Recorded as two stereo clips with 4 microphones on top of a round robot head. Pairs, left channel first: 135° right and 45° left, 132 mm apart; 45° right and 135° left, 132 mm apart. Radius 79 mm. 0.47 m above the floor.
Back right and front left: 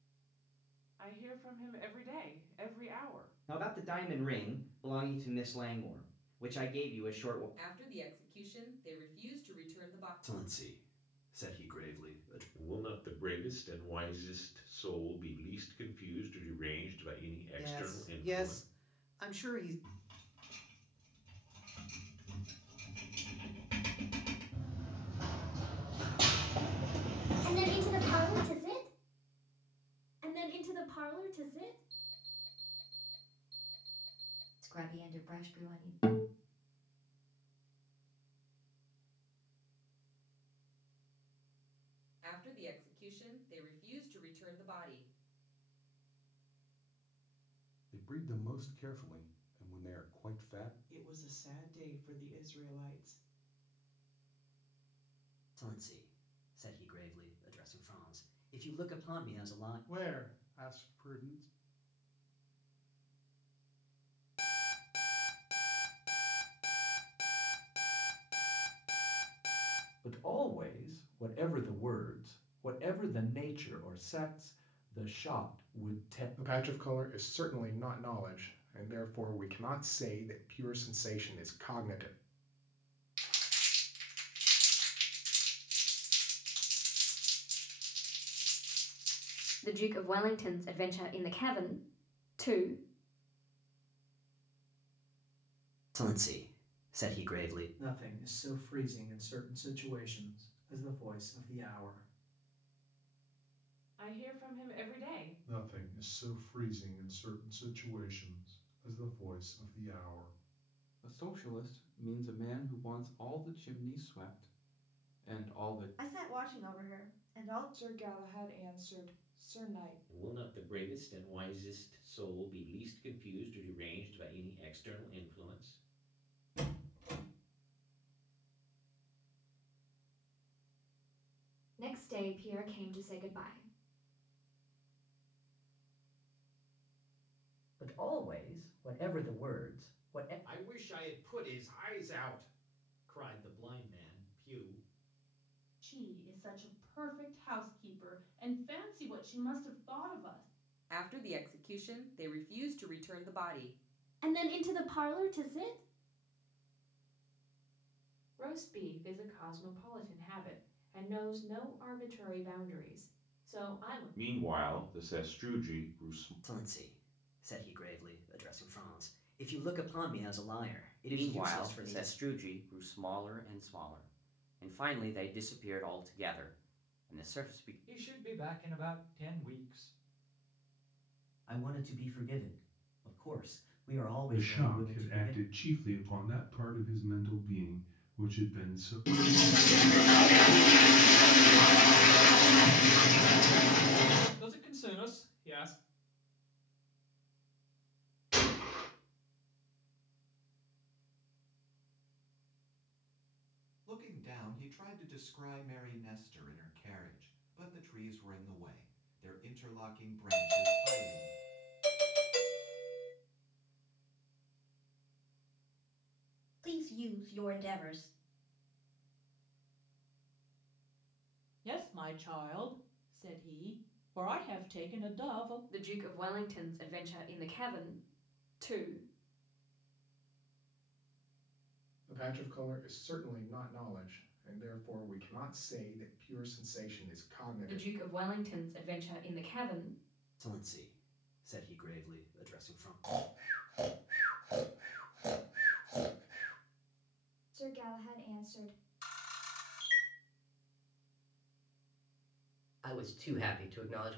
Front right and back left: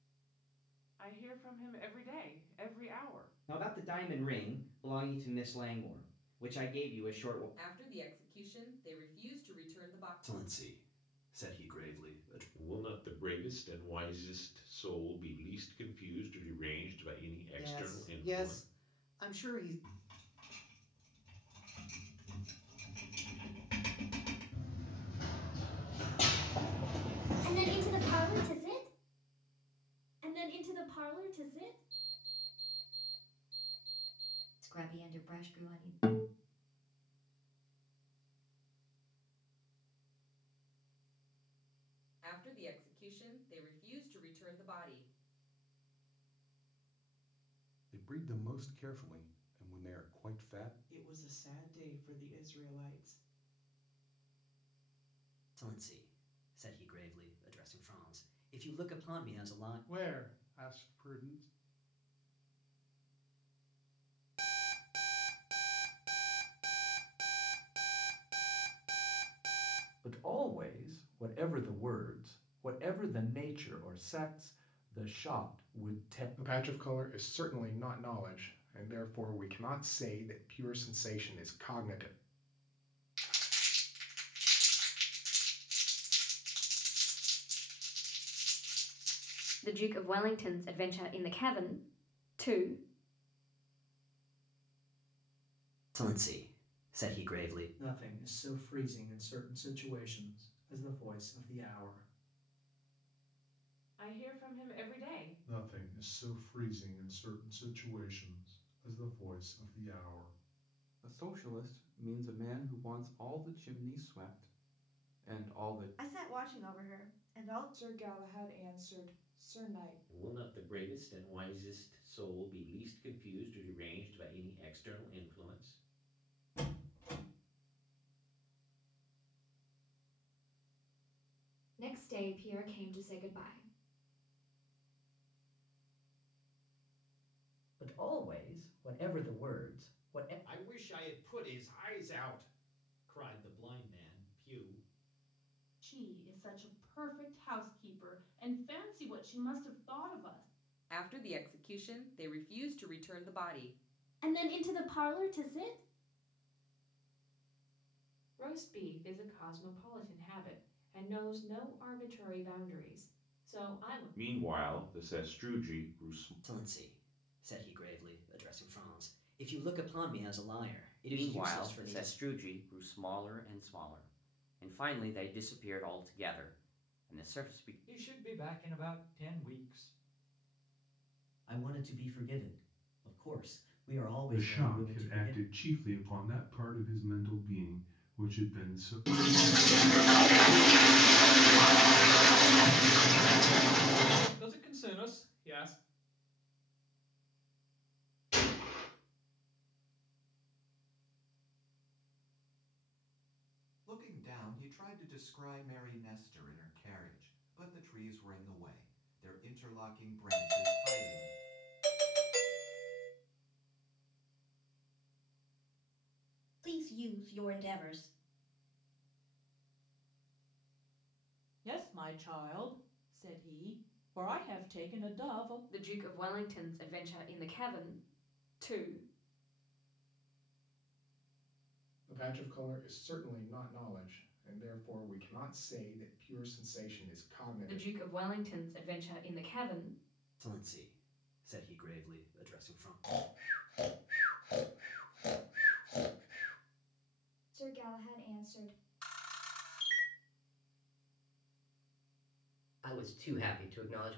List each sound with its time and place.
1.0 s a woman speaking: 15° left, 0.9 m
3.5 s a man speaking: 45° right, 0.9 m
7.6 s a woman speaking: 15° left, 2 m
10.2 s a man speaking: 90° right, 1.3 m
12.6 s a man speaking: 70° right, 1.1 m
17.6 s a man speaking: 40° right, 0.8 m
19.8 s a rattle: straight ahead, 3 m
24.5 s running footsteps: 30° right, 1.4 m; by 28.4 s 110° left, 1.0 m
27.4 s a woman speaking: 10° right, 2.5 m
30.2 s a woman speaking: 105° left, 1.4 m
31.9 s an alarm clock: 95° left, 1.1 m
34.6 s a woman speaking: 20° right, 2.5 m
36.0 s a guitar: 90° right, 0.7 m
42.2 s a woman speaking: 35° left, 1.9 m
47.9 s a man speaking: 130° right, 1.0 m
50.9 s a woman speaking: straight ahead, 3 m
55.6 s a man speaking: 130° right, 1.1 m
59.9 s a man speaking: 105° right, 1.0 m
64.4 s an alarm clock: straight behind, 0.6 m
70.0 s a man speaking: 145° right, 1.2 m
76.4 s a man speaking: 10° left, 0.8 m
83.2 s crumpling: 50° left, 2.5 m
89.6 s a woman speaking: 95° right, 0.7 m
96.0 s a man speaking: 85° left, 0.7 m
97.8 s a man speaking: 5° right, 2.5 m
104.0 s a woman speaking: straight ahead, 1.9 m
105.5 s a man speaking: 5° right, 2.5 m
111.0 s a man speaking: 165° right, 1.1 m
116.0 s a woman speaking: 55° left, 1.4 m
117.7 s a woman speaking: 80° left, 1.2 m
120.1 s a man speaking: 65° left, 1.4 m
126.6 s a door slam: 30° left, 2 m
131.8 s a woman speaking: 30° right, 2.0 m
137.8 s a man speaking: 70° right, 1.7 m
140.4 s a man speaking: 20° right, 2 m
145.8 s a woman speaking: 5° right, 3 m
150.9 s a woman speaking: 15° left, 0.7 m
154.2 s a woman speaking: straight ahead, 1.0 m
158.4 s a woman speaking: 20° right, 2 m
164.2 s a man speaking: 70° left, 0.8 m
166.4 s a man speaking: 160° left, 1.0 m
171.1 s a man speaking: 5° left, 0.7 m
177.9 s a man speaking: 5° left, 1.7 m
181.5 s a man speaking: 65° right, 2 m
184.3 s a man speaking: 55° left, 2.5 m
189.1 s a toilet flushing: 130° right, 0.6 m
194.4 s a man speaking: 120° right, 1.7 m
198.3 s a gunshot: 40° right, 1.8 m
203.9 s a man speaking: 10° left, 2.5 m
210.3 s a doorbell: 100° right, 1.7 m
216.6 s a woman speaking: 55° right, 2.0 m
221.7 s a woman speaking: 80° left, 1.0 m
225.7 s a woman speaking: 5° right, 1.0 m
232.1 s a man speaking: straight ahead, 2.5 m
237.7 s a woman speaking: 10° left, 2.5 m
240.4 s a man speaking: 165° right, 1.1 m
243.0 s snoring: 25° right, 0.5 m
247.5 s a woman speaking: 5° left, 2 m
249.0 s a camera shutter: 125° right, 1.7 m
252.8 s a man speaking: 45° right, 1.6 m